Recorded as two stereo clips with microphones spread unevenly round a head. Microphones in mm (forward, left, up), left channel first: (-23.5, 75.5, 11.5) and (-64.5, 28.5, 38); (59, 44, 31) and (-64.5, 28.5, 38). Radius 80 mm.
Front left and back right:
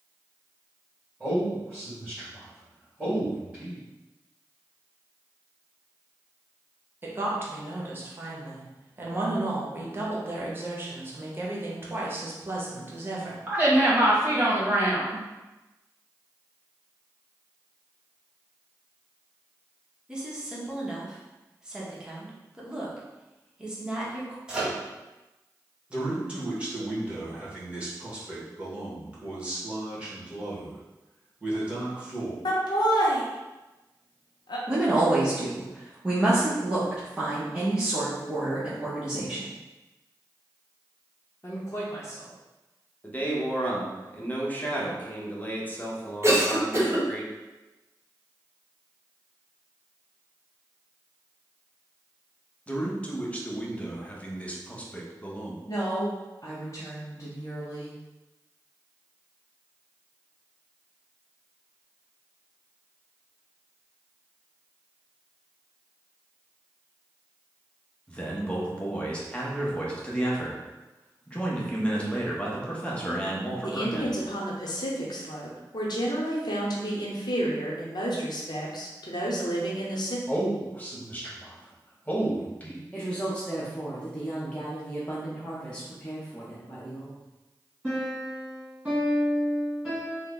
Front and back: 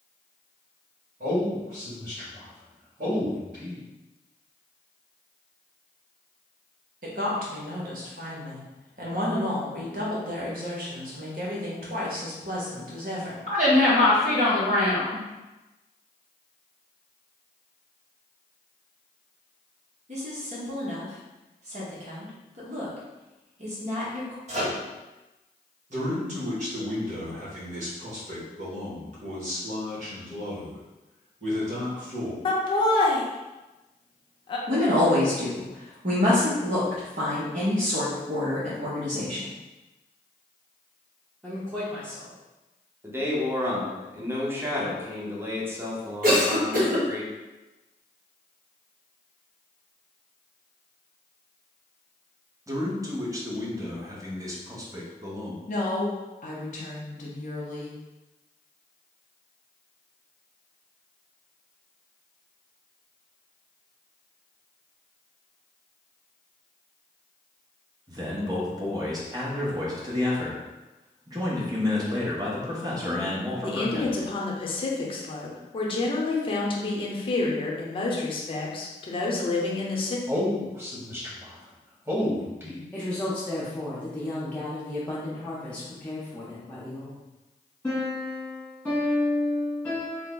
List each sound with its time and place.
1.2 s a man speaking: 165° left, 1.9 m
7.0 s a woman speaking: 170° right, 1.0 m
13.5 s a woman speaking: 175° left, 1.7 m
20.1 s a woman speaking: 165° left, 1.0 m
24.5 s a microwave: 160° left, 1.1 m
25.9 s a man speaking: 175° left, 1.3 m
32.5 s laughter: 50° left, 0.5 m
34.7 s a woman speaking: 165° left, 0.8 m
41.4 s a man speaking: 115° left, 0.9 m
43.0 s a man speaking: 115° left, 0.8 m
46.2 s a cough: 170° right, 1.2 m
52.7 s a man speaking: 125° left, 0.8 m
55.7 s a woman speaking: 35° right, 0.6 m
68.1 s a man speaking: 135° left, 0.9 m
73.6 s a woman speaking: 55° left, 0.7 m
80.3 s a man speaking: 115° left, 1.2 m
82.9 s a woman speaking: 70° right, 0.6 m
87.8 s a piano: 75° right, 1.2 m